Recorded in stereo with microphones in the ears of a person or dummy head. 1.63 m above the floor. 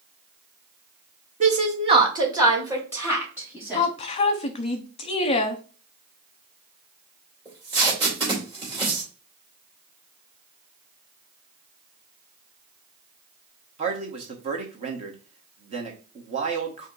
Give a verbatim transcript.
This is not a time for tact, he said. How perfectly dear. Hardly was the verdict rendered than a wild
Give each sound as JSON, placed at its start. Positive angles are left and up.
{"t": 1.4, "sound": "a woman speaking", "side_deg": -40, "distance_m": 1.0}
{"t": 3.7, "sound": "a woman speaking", "side_deg": 35, "distance_m": 0.7}
{"t": 7.5, "sound": "tape being pulled", "side_deg": -25, "distance_m": 2.5}
{"t": 13.8, "sound": "a man speaking", "side_deg": -35, "distance_m": 1.2}